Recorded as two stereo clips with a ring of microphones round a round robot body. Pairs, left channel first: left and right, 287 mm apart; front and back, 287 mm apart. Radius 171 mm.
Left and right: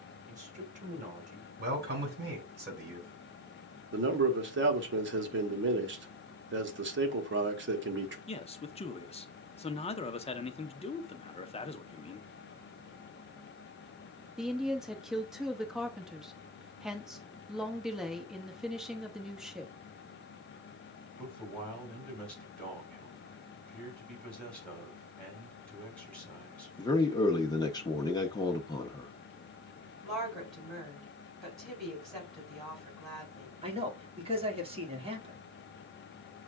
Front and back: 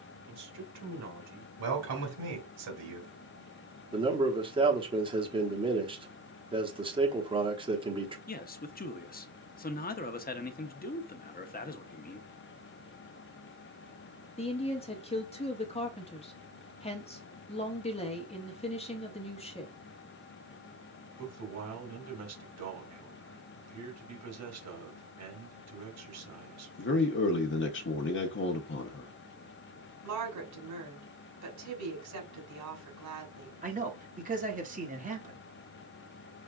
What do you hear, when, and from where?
0.3 s a man speaking: 155° right, 1.8 m
1.6 s a man speaking: 150° right, 2.5 m
3.9 s a man speaking: 115° right, 1.1 m
8.3 s a man speaking: 35° left, 0.8 m
14.4 s a woman speaking: 5° right, 1.1 m
21.2 s a man speaking: 175° left, 2.5 m
26.8 s a man speaking: 20° left, 0.8 m
30.0 s a woman speaking: straight behind, 3 m
33.6 s a man speaking: 145° right, 1.5 m